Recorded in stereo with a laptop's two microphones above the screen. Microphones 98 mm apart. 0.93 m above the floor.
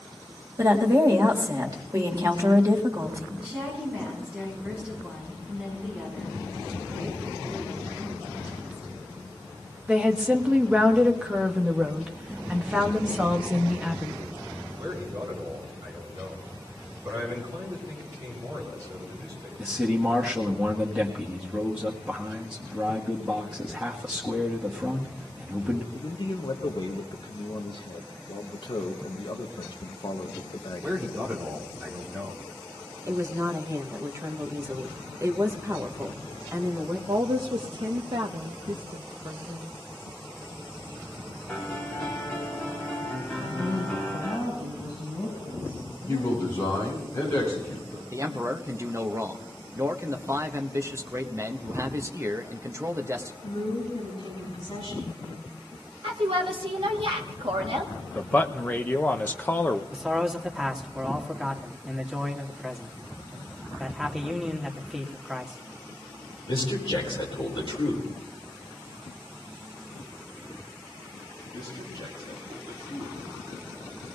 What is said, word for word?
But at the very outset, we encounter a difficulty. The shaggy man staring first at one and then at the other. They had simply rounded a curve in the road and found themselves in the avenue. Where he got it all, I don't know. But I'm inclined to think it came more or less out of the newspaper. The city marshal and one of the deputies rose up behind some dry goods boxes half a square to the front and opened. The Indian led the way with the canoe on his head, while Bateau and the other Frenchmen followed with the bag. Where he got it all, I don't know. It was not a hand that would tremble easily. It was powerful, and in the way all this was ten fathoms distant from him. He will design and execute them. The Emperor can do no wrong, nor can the five ambitious great men who have his ear and control the destiny. Move and possession. Have you ever seen a yak, Cornell? The button radio on his collar. The sorrows of the past were all forgotten in the joy of the present. That happy union at the feet of Christ. Mister Jex had told the truth. Mister Jex had told the truth.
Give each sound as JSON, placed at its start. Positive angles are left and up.
{"t": 0.6, "sound": "a woman speaking", "side_deg": -35, "distance_m": 2.0}
{"t": 3.4, "sound": "a woman speaking", "side_deg": -15, "distance_m": 9.0}
{"t": 9.9, "sound": "a woman speaking", "side_deg": -15, "distance_m": 0.9}
{"t": 14.8, "sound": "a man speaking", "side_deg": -35, "distance_m": 4.5}
{"t": 19.6, "sound": "a man speaking", "side_deg": -10, "distance_m": 1.6}
{"t": 25.9, "sound": "a man speaking", "side_deg": 50, "distance_m": 1.0}
{"t": 30.8, "sound": "a man speaking", "side_deg": -15, "distance_m": 1.9}
{"t": 33.1, "sound": "a woman speaking", "side_deg": -25, "distance_m": 1.0}
{"t": 37.1, "sound": "a woman speaking", "side_deg": -50, "distance_m": 0.7}
{"t": 41.5, "sound": "a piano", "side_deg": 15, "distance_m": 2.5}
{"t": 43.4, "sound": "a woman speaking", "side_deg": 40, "distance_m": 5.0}
{"t": 46.1, "sound": "a man speaking", "side_deg": 25, "distance_m": 7.0}
{"t": 48.1, "sound": "a man speaking", "side_deg": -30, "distance_m": 0.9}
{"t": 53.4, "sound": "a woman speaking", "side_deg": 50, "distance_m": 8.5}
{"t": 56.0, "sound": "a woman speaking", "side_deg": -65, "distance_m": 1.5}
{"t": 58.1, "sound": "a man speaking", "side_deg": 20, "distance_m": 0.5}
{"t": 59.9, "sound": "a man speaking", "side_deg": -5, "distance_m": 1.4}
{"t": 66.5, "sound": "a man speaking", "side_deg": 60, "distance_m": 3.5}
{"t": 71.5, "sound": "a man speaking", "side_deg": 50, "distance_m": 9.5}